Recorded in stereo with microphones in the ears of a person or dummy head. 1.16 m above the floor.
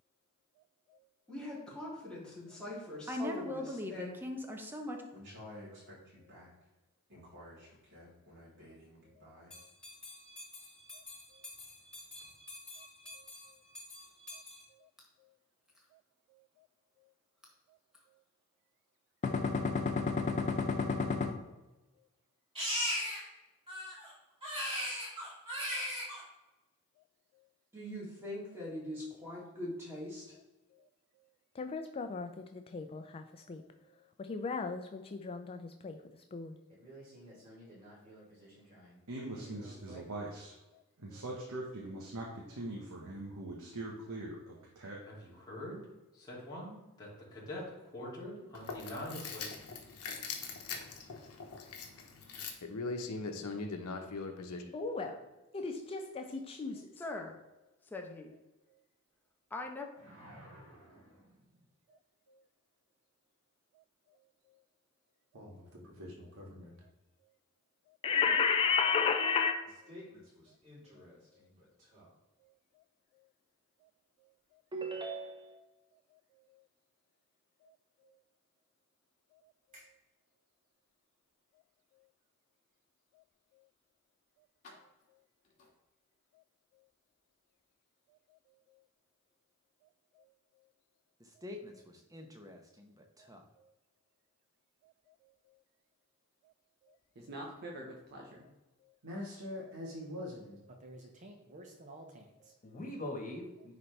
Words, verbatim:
We had confidence in Cypher's I never will subtleness believe that and kings are so much. When shall I expect you back? Inquired Choquette when I bade him goodbye. Do you think that it is quite good taste? Temperance brought Arthur to the table half asleep, but he roused when she drummed on his plate with a spoon. It really seemed that Sonia did not feel her position trying. Aimlessness is a vice, and such drifting must not continue for him who would steer clear of Cadet. Have you heard, said one, that the cadet quartered on Ilana's way? It really seemed that Sonia did not feel her position. Oh well, it is just as he chooses. Sir, said he, I never... All of the provisional government. The statements was interesting, but tough. The statements was interesting, but tough. His mouth quivered with pleasure. Master as he was in it. But there is a taint worse than all taints. We believe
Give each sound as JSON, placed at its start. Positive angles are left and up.
{"t": 1.3, "sound": "a woman speaking", "side_deg": 5, "distance_m": 3.0}
{"t": 3.1, "sound": "a woman speaking", "side_deg": -15, "distance_m": 1.0}
{"t": 5.1, "sound": "a man speaking", "side_deg": -55, "distance_m": 3.5}
{"t": 9.5, "sound": "a bell", "side_deg": 0, "distance_m": 4.0}
{"t": 15.0, "sound": "chewing", "side_deg": -5, "distance_m": 1.1}
{"t": 19.2, "sound": "a gunshot", "side_deg": 40, "distance_m": 0.8}
{"t": 22.6, "sound": "a baby crying", "side_deg": -25, "distance_m": 3.0}
{"t": 27.7, "sound": "a woman speaking", "side_deg": -15, "distance_m": 2.0}
{"t": 31.6, "sound": "a woman speaking", "side_deg": 25, "distance_m": 0.6}
{"t": 36.7, "sound": "a man speaking", "side_deg": -35, "distance_m": 3.5}
{"t": 39.1, "sound": "a man speaking", "side_deg": -70, "distance_m": 1.3}
{"t": 45.1, "sound": "a man speaking", "side_deg": 20, "distance_m": 3.0}
{"t": 48.5, "sound": "chewing", "side_deg": 65, "distance_m": 1.3}
{"t": 52.6, "sound": "a man speaking", "side_deg": 75, "distance_m": 1.1}
{"t": 54.7, "sound": "a woman speaking", "side_deg": 25, "distance_m": 0.9}
{"t": 57.0, "sound": "a woman speaking", "side_deg": 10, "distance_m": 0.9}
{"t": 60.0, "sound": "a whoosh", "side_deg": -70, "distance_m": 3.5}
{"t": 65.3, "sound": "a man speaking", "side_deg": -70, "distance_m": 2.5}
{"t": 68.0, "sound": "singing", "side_deg": 25, "distance_m": 0.6}
{"t": 69.6, "sound": "a man speaking", "side_deg": -30, "distance_m": 4.0}
{"t": 74.7, "sound": "a ringtone", "side_deg": -20, "distance_m": 0.7}
{"t": 79.7, "sound": "a finger snap", "side_deg": -35, "distance_m": 3.0}
{"t": 84.6, "sound": "keys jangling", "side_deg": 40, "distance_m": 2.5}
{"t": 91.2, "sound": "a man speaking", "side_deg": -15, "distance_m": 0.8}
{"t": 97.2, "sound": "a man speaking", "side_deg": -50, "distance_m": 1.2}
{"t": 99.0, "sound": "a man speaking", "side_deg": -90, "distance_m": 1.7}
{"t": 100.7, "sound": "a man speaking", "side_deg": -35, "distance_m": 1.2}
{"t": 102.6, "sound": "a man speaking", "side_deg": 35, "distance_m": 1.3}